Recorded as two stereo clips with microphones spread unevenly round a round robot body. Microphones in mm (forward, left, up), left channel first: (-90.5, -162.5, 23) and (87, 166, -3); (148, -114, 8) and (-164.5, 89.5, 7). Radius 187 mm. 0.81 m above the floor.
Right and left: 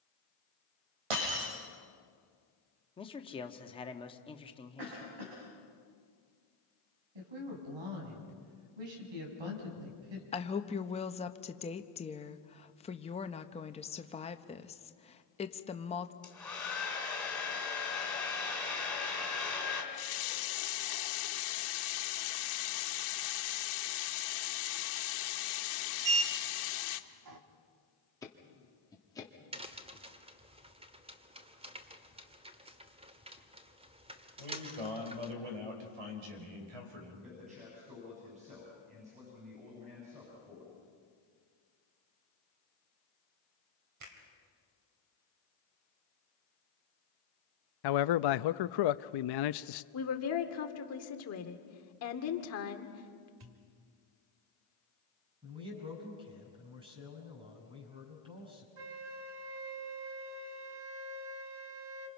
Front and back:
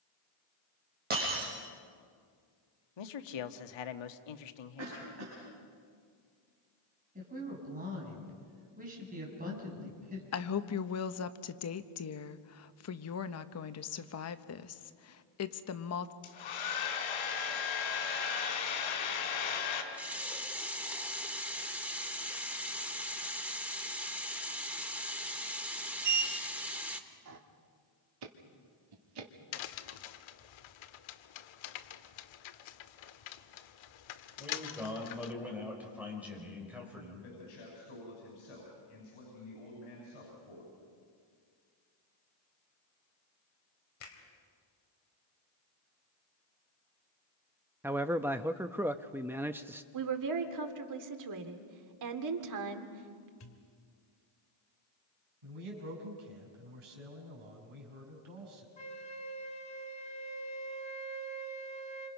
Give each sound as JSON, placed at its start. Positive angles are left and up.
{"t": 1.1, "sound": "breaking glass", "azimuth_deg": 80, "distance_m": 5.5}
{"t": 3.0, "sound": "a man speaking", "azimuth_deg": -40, "distance_m": 1.3}
{"t": 4.8, "sound": "a cough", "azimuth_deg": 95, "distance_m": 6.0}
{"t": 7.2, "sound": "a woman speaking", "azimuth_deg": 80, "distance_m": 5.5}
{"t": 10.3, "sound": "a woman speaking", "azimuth_deg": -45, "distance_m": 0.9}
{"t": 16.2, "sound": "a hair dryer", "azimuth_deg": -30, "distance_m": 3.5}
{"t": 19.9, "sound": "a running tap", "azimuth_deg": -125, "distance_m": 1.3}
{"t": 26.0, "sound": "a sliding door", "azimuth_deg": 100, "distance_m": 1.6}
{"t": 28.2, "sound": "ticking", "azimuth_deg": 160, "distance_m": 2.0}
{"t": 29.5, "sound": "a crack", "azimuth_deg": -15, "distance_m": 1.0}
{"t": 34.4, "sound": "a man speaking", "azimuth_deg": 60, "distance_m": 5.0}
{"t": 37.2, "sound": "a man speaking", "azimuth_deg": -10, "distance_m": 6.5}
{"t": 44.0, "sound": "a finger snap", "azimuth_deg": 15, "distance_m": 3.5}
{"t": 47.8, "sound": "a man speaking", "azimuth_deg": -130, "distance_m": 0.6}
{"t": 49.9, "sound": "a woman speaking", "azimuth_deg": -170, "distance_m": 2.0}
{"t": 53.4, "sound": "a pop", "azimuth_deg": 25, "distance_m": 2.0}
{"t": 55.4, "sound": "a man speaking", "azimuth_deg": 140, "distance_m": 6.0}
{"t": 58.8, "sound": "a flute", "azimuth_deg": 40, "distance_m": 1.6}